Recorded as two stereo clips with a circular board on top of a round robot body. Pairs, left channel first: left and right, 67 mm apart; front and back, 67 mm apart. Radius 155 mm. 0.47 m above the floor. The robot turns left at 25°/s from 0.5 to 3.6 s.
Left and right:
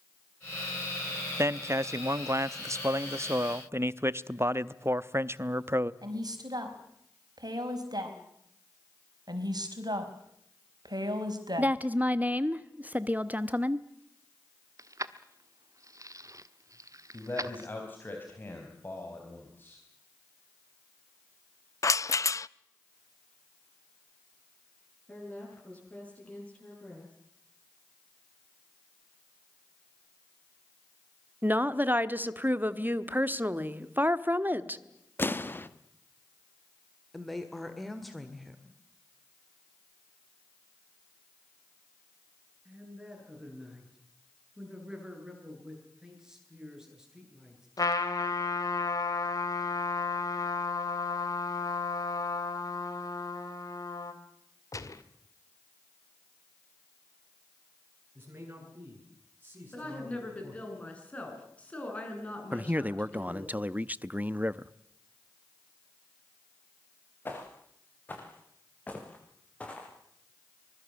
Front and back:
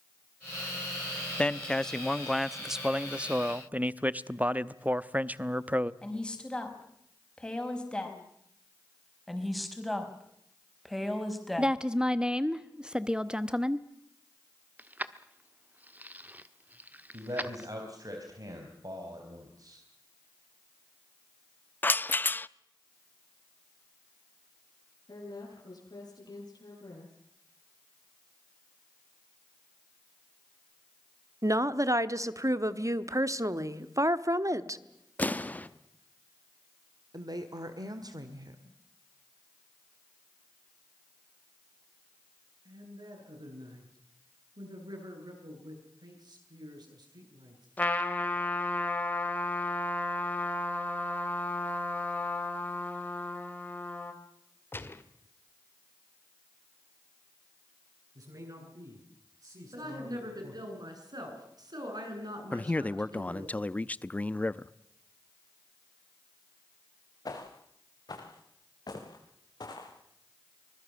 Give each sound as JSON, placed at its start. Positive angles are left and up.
{"t": 1.4, "sound": "a man speaking", "azimuth_deg": -65, "distance_m": 0.9}
{"t": 6.0, "sound": "a woman speaking", "azimuth_deg": -75, "distance_m": 5.0}
{"t": 9.3, "sound": "a woman speaking", "azimuth_deg": -90, "distance_m": 4.5}
{"t": 11.6, "sound": "a woman speaking", "azimuth_deg": -120, "distance_m": 1.1}
{"t": 14.8, "sound": "keys jangling", "azimuth_deg": -115, "distance_m": 1.3}
{"t": 17.1, "sound": "a man speaking", "azimuth_deg": 150, "distance_m": 4.0}
{"t": 21.8, "sound": "a rattle", "azimuth_deg": 60, "distance_m": 0.5}
{"t": 25.1, "sound": "a woman speaking", "azimuth_deg": 20, "distance_m": 9.0}
{"t": 31.4, "sound": "a woman speaking", "azimuth_deg": -150, "distance_m": 1.3}
{"t": 35.2, "sound": "an explosion", "azimuth_deg": 55, "distance_m": 1.5}
{"t": 37.1, "sound": "a woman speaking", "azimuth_deg": 180, "distance_m": 1.9}
{"t": 42.6, "sound": "a man speaking", "azimuth_deg": -170, "distance_m": 9.0}
{"t": 47.8, "sound": "a trumpet", "azimuth_deg": 65, "distance_m": 4.0}
{"t": 54.7, "sound": "a gunshot", "azimuth_deg": 55, "distance_m": 1.8}
{"t": 58.1, "sound": "a man speaking", "azimuth_deg": -150, "distance_m": 9.5}
{"t": 59.7, "sound": "a woman speaking", "azimuth_deg": 160, "distance_m": 8.0}
{"t": 62.5, "sound": "a man speaking", "azimuth_deg": -50, "distance_m": 0.8}
{"t": 67.2, "sound": "footsteps", "azimuth_deg": 30, "distance_m": 5.0}